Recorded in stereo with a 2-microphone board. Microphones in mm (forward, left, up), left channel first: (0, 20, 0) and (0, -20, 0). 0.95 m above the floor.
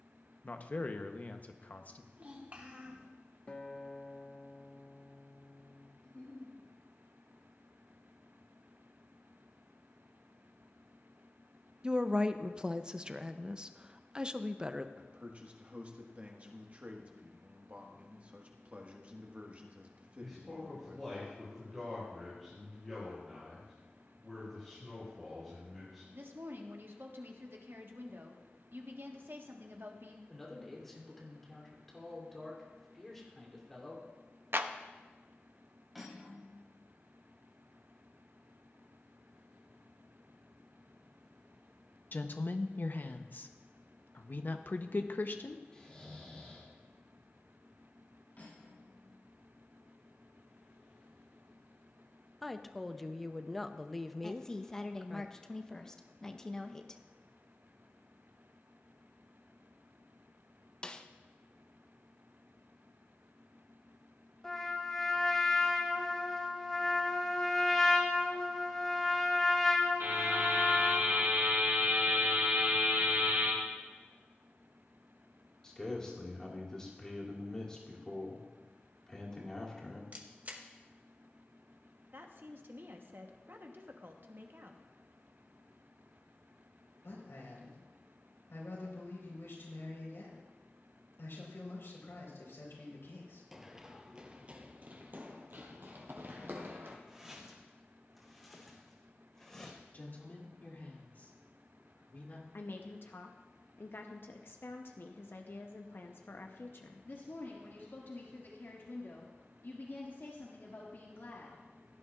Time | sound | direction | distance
0.4 | a man speaking | 40° left (ahead or behind) | 0.8 m
2.1 | a child speaking | 40° right (ahead or behind) | 2.5 m
3.5 | a guitar | 30° left (ahead or behind) | 1.0 m
6.0 | a giggle | 35° left (ahead or behind) | 3 m
11.8 | a woman speaking | 20° right (ahead or behind) | 0.5 m
15.0 | a man speaking | 35° right (ahead or behind) | 1.4 m
20.2 | a man speaking | 5° left (ahead or behind) | 5.5 m
26.1 | a woman speaking | 65° right (ahead or behind) | 1.4 m
30.3 | a man speaking | 5° left (ahead or behind) | 3 m
34.5 | a clap | 60° right (ahead or behind) | 0.6 m
36.0 | cutlery clinking | centre (ahead or behind) | 3.5 m
42.1 | a woman speaking | 50° left (ahead or behind) | 0.7 m
45.7 | snoring | 20° left (ahead or behind) | 3 m
48.4 | cutlery clinking | 40° left (ahead or behind) | 5.5 m
52.4 | a woman speaking | 5° left (ahead or behind) | 0.6 m
54.2 | a woman speaking | 15° left (ahead or behind) | 0.7 m
60.8 | a snare drum | 25° left (ahead or behind) | 0.5 m
64.4 | a trumpet | 10° left (ahead or behind) | 1.8 m
70.0 | a buzzer | 70° right (ahead or behind) | 4.5 m
75.6 | a man speaking | 15° left (ahead or behind) | 2.5 m
80.1 | a camera shutter | 40° right (ahead or behind) | 1.0 m
82.1 | a woman speaking | 60° right (ahead or behind) | 1.0 m
87.0 | a man speaking | 85° left | 4 m
93.5 | running footsteps | 5° right (ahead or behind) | 1.1 m
97.1 | footsteps | 15° right (ahead or behind) | 2.5 m
99.9 | a woman speaking | 45° left (ahead or behind) | 2.5 m
102.5 | a woman speaking | 60° left (ahead or behind) | 0.7 m
107.0 | a woman speaking | 65° left (ahead or behind) | 1.9 m